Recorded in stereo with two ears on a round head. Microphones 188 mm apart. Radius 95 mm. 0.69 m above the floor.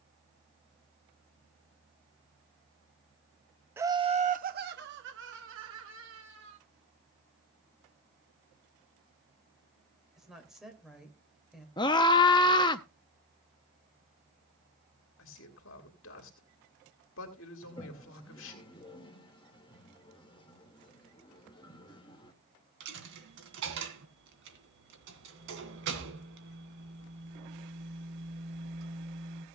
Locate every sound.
3.8 s laughter: 10° right (ahead or behind), 0.6 m; by 6.6 s 70° right (ahead or behind), 1.8 m
10.2 s a woman speaking: centre (ahead or behind), 3.5 m
11.8 s a scream: 20° left (ahead or behind), 0.5 m
15.2 s a man speaking: 65° left (ahead or behind), 2 m
17.6 s a toilet flushing: 20° left (ahead or behind), 1.2 m
22.8 s a dropped coin: 65° right (ahead or behind), 2.5 m